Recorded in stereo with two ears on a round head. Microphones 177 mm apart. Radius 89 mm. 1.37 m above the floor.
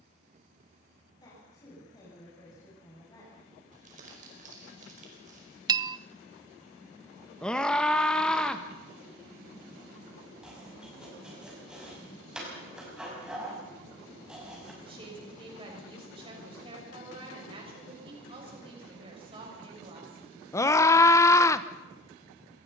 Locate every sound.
1.2 s a woman speaking: 20° left (ahead or behind), 7 m
3.7 s crumpling: 40° right (ahead or behind), 5.5 m
5.7 s a bell: 20° right (ahead or behind), 0.6 m
7.4 s a scream: 5° left (ahead or behind), 1.1 m
10.4 s chopping: 5° right (ahead or behind), 6 m
14.8 s a woman speaking: 30° right (ahead or behind), 7 m
20.5 s a scream: 15° left (ahead or behind), 1.1 m